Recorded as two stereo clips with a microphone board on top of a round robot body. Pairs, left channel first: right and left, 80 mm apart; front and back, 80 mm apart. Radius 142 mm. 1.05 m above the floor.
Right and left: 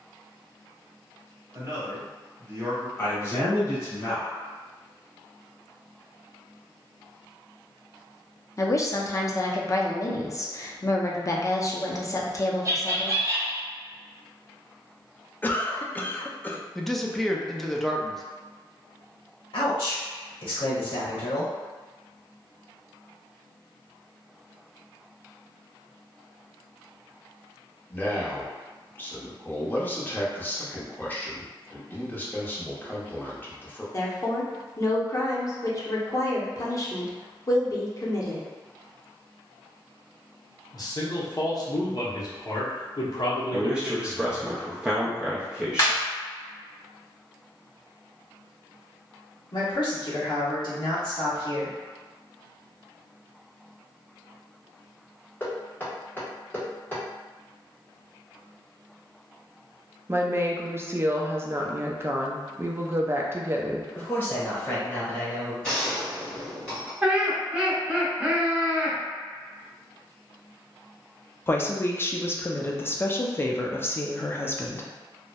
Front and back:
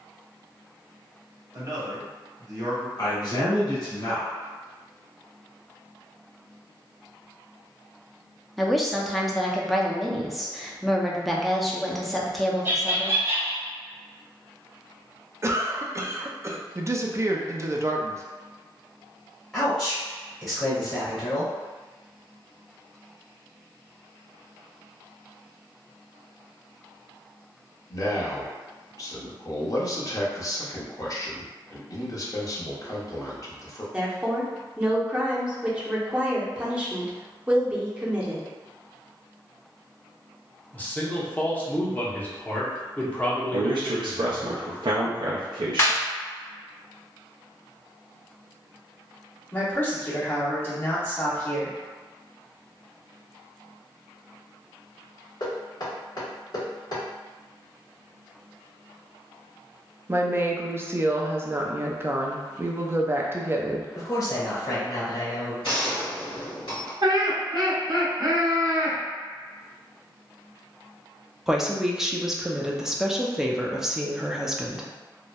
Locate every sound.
1.5 s a man speaking: 140° left, 1.2 m
3.0 s a man speaking: 35° right, 1.3 m
8.6 s a woman speaking: 90° right, 0.6 m
12.7 s laughter: 130° left, 1.2 m
15.4 s a cough: 145° right, 0.6 m
16.8 s a man speaking: 175° right, 0.5 m
19.5 s a man speaking: 75° right, 0.9 m
27.9 s a man speaking: 30° right, 0.9 m
33.9 s a woman speaking: 110° right, 0.8 m
40.7 s a man speaking: 65° right, 0.9 m
43.5 s a man speaking: 170° left, 0.5 m
45.8 s a clap: 50° right, 1.5 m
49.5 s a man speaking: 65° right, 1.3 m
55.4 s knocking: 25° right, 1.1 m
60.1 s a woman speaking: 135° left, 0.6 m
64.0 s a man speaking: 35° right, 1.4 m
65.6 s a gunshot: 10° right, 1.5 m
67.0 s laughter: 165° left, 1.1 m
71.5 s a woman speaking: 100° right, 0.5 m